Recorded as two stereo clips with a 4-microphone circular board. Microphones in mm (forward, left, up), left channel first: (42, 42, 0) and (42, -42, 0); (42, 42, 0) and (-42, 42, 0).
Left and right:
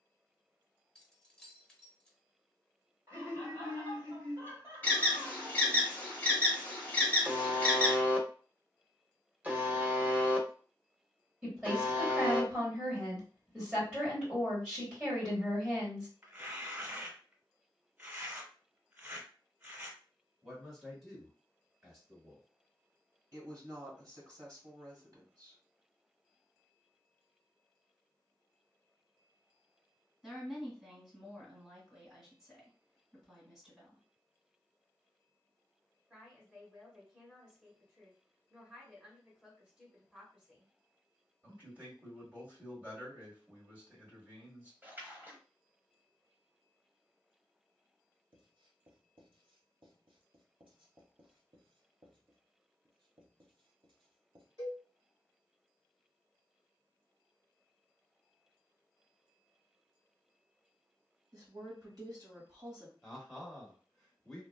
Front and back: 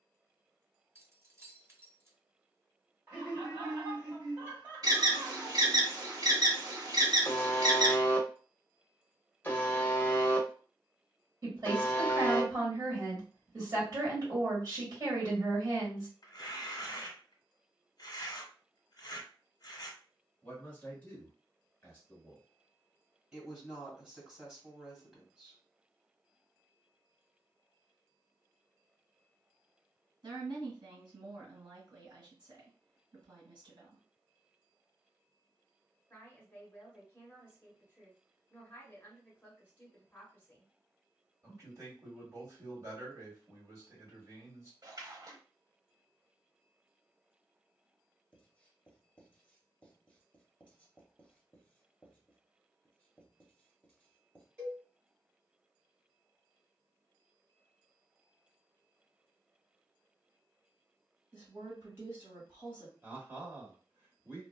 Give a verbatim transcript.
He placed the crown upon her head, the scepter and orb she carried in her hands. "What must I do?" asked the wolf. It was not a successful residence. "There are many things more unlikely, I should say," replied Mister Bell. "Try as they will, they cannot escape the truth, nor hide it under the cloak of stupid hypocrisy." "Don't you think we would both feel better if we was to intervene?" This word produced a repulsive... Aha! We've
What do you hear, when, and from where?
0.9 s keys jangling: 155° left, 0.8 m
3.1 s laughter: 125° right, 1.9 m
4.8 s an alarm: 155° left, 1.1 m
7.2 s a buzzer: 40° right, 0.7 m
11.4 s a woman speaking: 160° right, 1.9 m
16.2 s tearing paper: 30° right, 1.1 m
20.4 s a man speaking: 10° right, 1.2 m
23.3 s a woman speaking: 105° right, 1.6 m
30.2 s a woman speaking: 175° right, 1.8 m
36.1 s a woman speaking: 25° right, 1.5 m
41.4 s a man speaking: 150° right, 1.9 m
44.8 s a splash: 155° right, 0.7 m
48.3 s writing: 75° right, 0.9 m
54.6 s a cowbell: 125° right, 2 m
61.3 s a woman speaking: 120° right, 1.9 m
63.0 s a man speaking: 170° left, 0.8 m